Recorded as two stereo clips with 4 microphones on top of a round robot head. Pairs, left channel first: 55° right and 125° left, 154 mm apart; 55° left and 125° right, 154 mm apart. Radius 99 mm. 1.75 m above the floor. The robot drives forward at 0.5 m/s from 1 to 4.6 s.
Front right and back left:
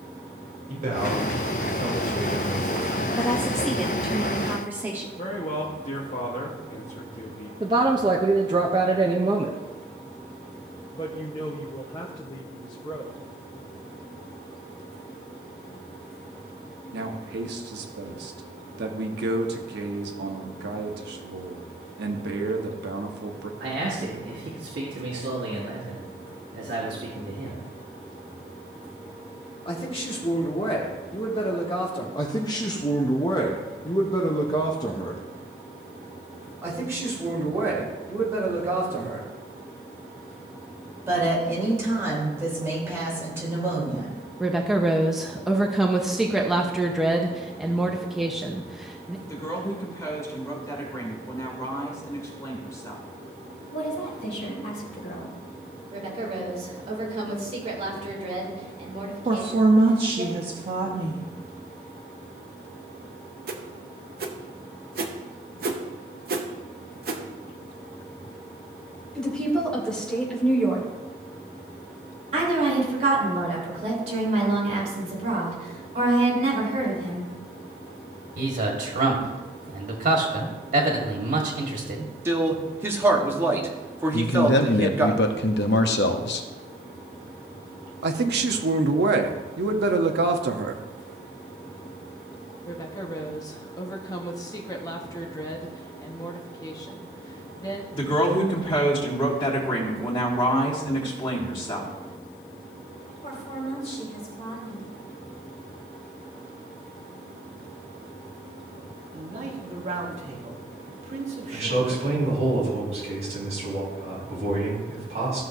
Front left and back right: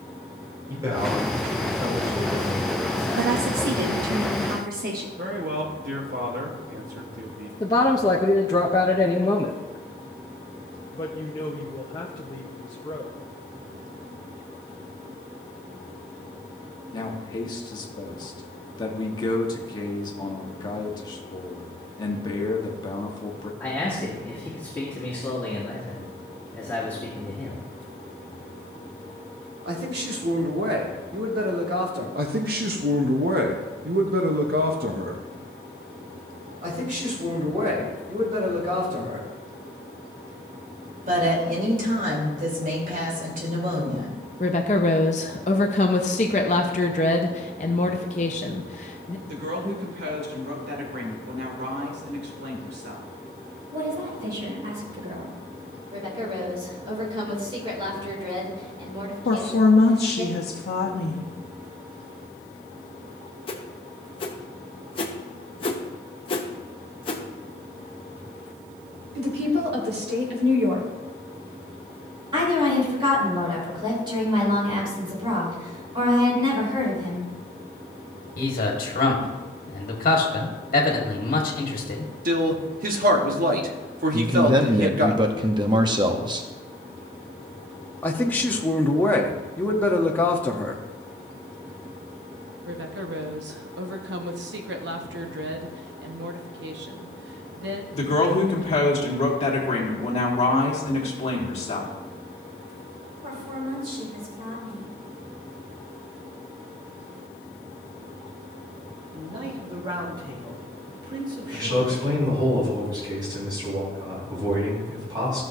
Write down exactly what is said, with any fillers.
Keep it out. But I succeeded in turning the conversation. Very well, dear father, answered Doopy. The bottom's likely to drop out at any moment. But you know you will have to leave this road. Now haste is best, that we go to gaze on Geatish hole, and bear the bountiful brick. I asked him if he could speak to me slowly in Latin, as I was speaking to him. I think she's warmed away. You would better look after her. I think she's warmed away. You would better look after her. I think she's warmed away. You would better look after her. But at any time, this may pass into pneumonia. Rebecca rose, overcome with secret laughter, dread, and mortification. The girl who composed and wrote that agreement will now rise and explain herself. What is that, Fisher? Asked the girl. Rebecca rose, overcome with secret laughter, dread, and mortification. For four months she has taught me. To the people of the state of New York. Either I had forgotten Lord Uppercliff during my long absence abroad, or I had never heard of him. He's a trump, and Lukashka, evidently much interested. Still, his heart was light, for he felt that he had got... but condemn ourselves. I think she's warmed away. You would better look after her. Rebecca rose, overcome with secret laughter, dread, and mortification. Then... The girl who composed and wrote that agreement will now rise and explain herself. For four months she has taught me. The Knight of the Round Table, Prince of... I shall explain the whole of Holmes' case to Mister Walcott, avoiding, if possible,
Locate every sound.
0.7 s a man speaking: 165° left, 3 m
3.2 s a woman speaking: 130° right, 0.6 m; by 5.1 s 155° right, 1.2 m
5.2 s a man speaking: 95° right, 1.1 m
7.6 s a woman speaking: 95° left, 0.5 m
10.9 s a woman speaking: straight ahead, 0.8 m
16.9 s a man speaking: 120° left, 1.2 m
23.6 s a man speaking: 130° left, 1.6 m
29.6 s a man speaking: 110° right, 1.7 m
32.1 s a man speaking: 115° right, 0.7 m
36.6 s a man speaking: 160° right, 3.5 m
41.1 s a woman speaking: 160° right, 3.5 m
44.4 s a woman speaking: 40° left, 0.7 m
49.3 s a woman speaking: 125° right, 2 m
53.7 s a woman speaking: 95° right, 3 m
55.9 s a woman speaking: 175° left, 3 m
59.2 s a woman speaking: 75° left, 0.9 m
63.5 s a whoosh: 110° left, 0.7 m
69.2 s a woman speaking: 140° right, 2 m
72.3 s a woman speaking: 175° left, 3.5 m
78.4 s a man speaking: 95° left, 1.5 m
82.2 s a man speaking: 160° right, 1.2 m
84.1 s a man speaking: 65° right, 0.8 m
88.0 s a man speaking: 135° left, 0.8 m
92.7 s a woman speaking: 120° right, 1.0 m
97.9 s a woman speaking: 5° left, 1.8 m
103.2 s a woman speaking: 100° right, 4 m
109.1 s a man speaking: 170° left, 1.3 m
111.5 s a man speaking: 170° left, 4.5 m